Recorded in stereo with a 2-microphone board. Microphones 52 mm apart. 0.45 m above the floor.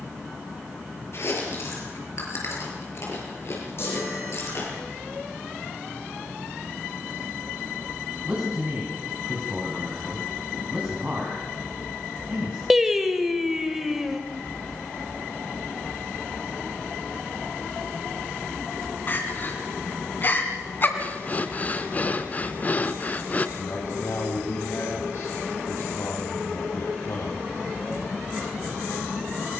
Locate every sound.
1.1 s chewing: 55° left (ahead or behind), 5.5 m
3.8 s a chime: 55° left (ahead or behind), 5.5 m
8.2 s a man speaking: 20° right (ahead or behind), 4.5 m
12.7 s singing: 5° right (ahead or behind), 1.4 m
19.1 s crying: 40° left (ahead or behind), 2.5 m
21.0 s breathing: 30° left (ahead or behind), 1.0 m
23.6 s a man speaking: 65° left (ahead or behind), 3.5 m